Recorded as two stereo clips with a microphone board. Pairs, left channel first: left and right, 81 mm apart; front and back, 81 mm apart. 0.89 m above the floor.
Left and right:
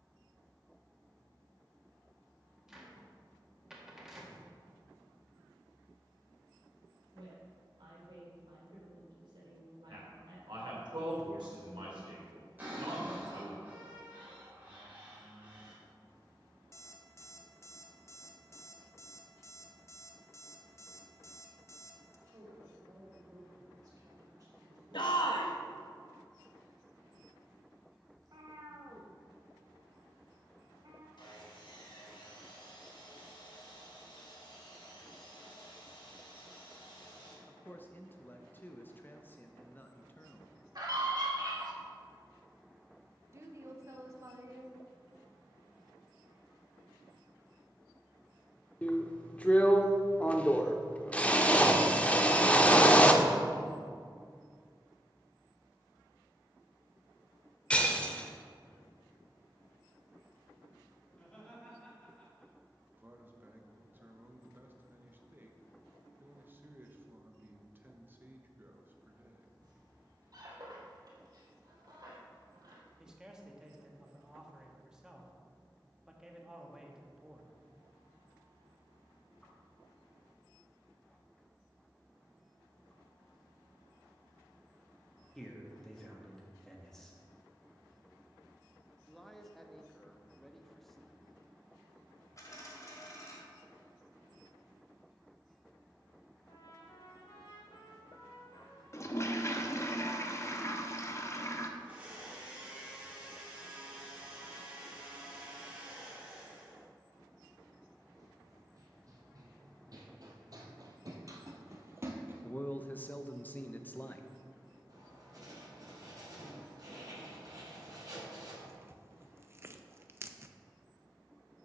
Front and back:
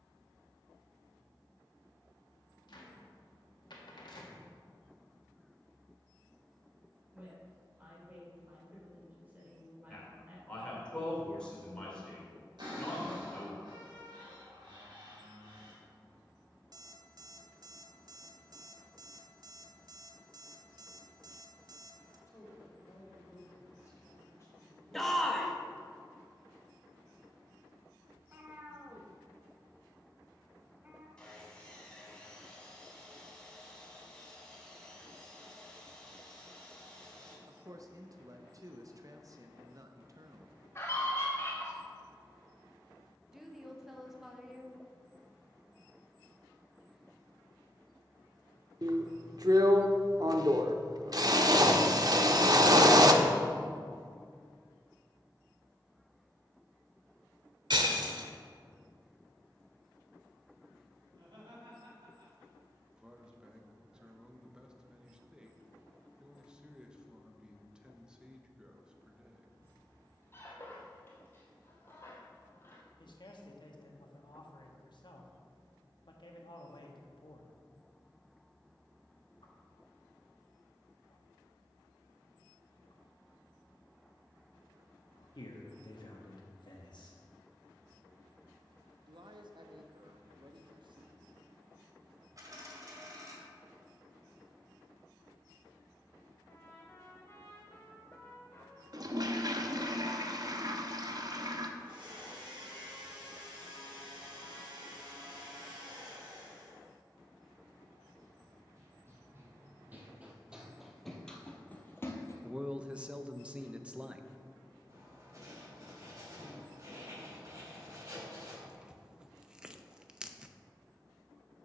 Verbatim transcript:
Now, I have twelve horses in my stable. None I would buy. Die! Of course, intellect, too, is transient and not eternal. Do the old fellows bother you? Drill on door. Bar's bagpipes are among the best of any state, the only serious flaw being ten sage grouse per day. She scarcely tasted of the offering herself, but gave it all away to the poor. Here they found Venice. She lies at anchor, ready for sea. The world has seldom seen its like.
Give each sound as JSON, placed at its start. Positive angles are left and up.
{"t": 2.7, "sound": "a cupboard door", "azimuth_deg": -10, "distance_m": 1.6}
{"t": 7.1, "sound": "a woman speaking", "azimuth_deg": -110, "distance_m": 3.0}
{"t": 9.9, "sound": "a man speaking", "azimuth_deg": -80, "distance_m": 2.5}
{"t": 12.6, "sound": "a cupboard door", "azimuth_deg": -160, "distance_m": 3.5}
{"t": 16.7, "sound": "an alarm clock", "azimuth_deg": 145, "distance_m": 1.0}
{"t": 22.3, "sound": "a woman speaking", "azimuth_deg": -50, "distance_m": 3.0}
{"t": 24.9, "sound": "a shout", "azimuth_deg": 85, "distance_m": 1.3}
{"t": 28.2, "sound": "a cat meowing", "azimuth_deg": -120, "distance_m": 1.3}
{"t": 31.2, "sound": "sawing", "azimuth_deg": 80, "distance_m": 2.5}
{"t": 37.5, "sound": "a man speaking", "azimuth_deg": 150, "distance_m": 0.6}
{"t": 40.8, "sound": "a scream", "azimuth_deg": -55, "distance_m": 2.0}
{"t": 43.3, "sound": "a woman speaking", "azimuth_deg": -95, "distance_m": 1.1}
{"t": 48.8, "sound": "a drill", "azimuth_deg": 160, "distance_m": 0.6}
{"t": 57.7, "sound": "breaking glass", "azimuth_deg": 165, "distance_m": 1.0}
{"t": 61.1, "sound": "laughter", "azimuth_deg": 165, "distance_m": 2.0}
{"t": 62.9, "sound": "a man speaking", "azimuth_deg": -115, "distance_m": 0.8}
{"t": 69.6, "sound": "a squeak", "azimuth_deg": -55, "distance_m": 2.0}
{"t": 73.0, "sound": "a man speaking", "azimuth_deg": -10, "distance_m": 1.3}
{"t": 79.4, "sound": "a whoosh", "azimuth_deg": 10, "distance_m": 1.3}
{"t": 85.3, "sound": "a man speaking", "azimuth_deg": 5, "distance_m": 1.2}
{"t": 89.1, "sound": "a man speaking", "azimuth_deg": 175, "distance_m": 0.8}
{"t": 92.4, "sound": "a dropped coin", "azimuth_deg": 135, "distance_m": 1.8}
{"t": 96.5, "sound": "a trumpet", "azimuth_deg": 60, "distance_m": 1.8}
{"t": 98.9, "sound": "a toilet flushing", "azimuth_deg": 140, "distance_m": 0.7}
{"t": 101.8, "sound": "a blender", "azimuth_deg": -165, "distance_m": 2.0}
{"t": 108.2, "sound": "running footsteps", "azimuth_deg": -135, "distance_m": 2.5}
{"t": 112.4, "sound": "a man speaking", "azimuth_deg": 120, "distance_m": 0.5}
{"t": 114.9, "sound": "writing", "azimuth_deg": -130, "distance_m": 3.5}
{"t": 118.7, "sound": "tearing paper", "azimuth_deg": -110, "distance_m": 0.5}